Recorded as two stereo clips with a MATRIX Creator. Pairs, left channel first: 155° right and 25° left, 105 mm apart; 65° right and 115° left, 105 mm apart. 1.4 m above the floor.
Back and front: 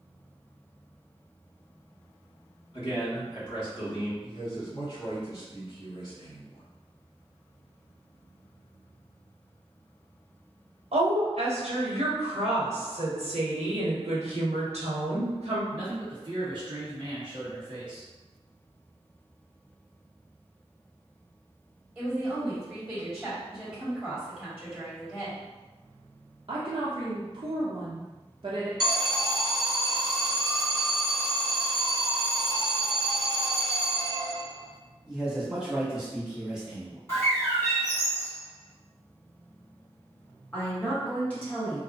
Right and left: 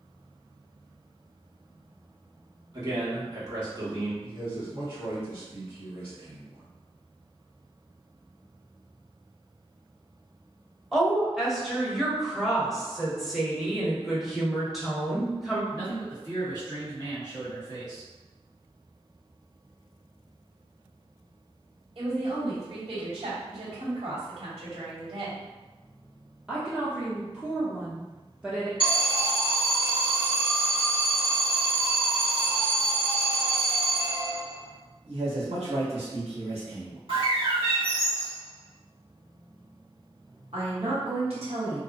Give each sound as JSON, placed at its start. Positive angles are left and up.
{"t": 2.7, "sound": "a man speaking", "azimuth_deg": 155, "distance_m": 1.5}
{"t": 4.2, "sound": "a man speaking", "azimuth_deg": 155, "distance_m": 1.5}
{"t": 10.9, "sound": "a woman speaking", "azimuth_deg": 25, "distance_m": 0.9}
{"t": 15.7, "sound": "a man speaking", "azimuth_deg": 70, "distance_m": 1.2}
{"t": 21.9, "sound": "a woman speaking", "azimuth_deg": 110, "distance_m": 1.8}
{"t": 26.5, "sound": "a woman speaking", "azimuth_deg": 35, "distance_m": 0.6}
{"t": 28.8, "sound": "an alarm", "azimuth_deg": 110, "distance_m": 2.0}
{"t": 35.1, "sound": "a man speaking", "azimuth_deg": 105, "distance_m": 1.1}
{"t": 37.1, "sound": "a bird", "azimuth_deg": 135, "distance_m": 1.5}
{"t": 40.5, "sound": "a woman speaking", "azimuth_deg": 130, "distance_m": 1.3}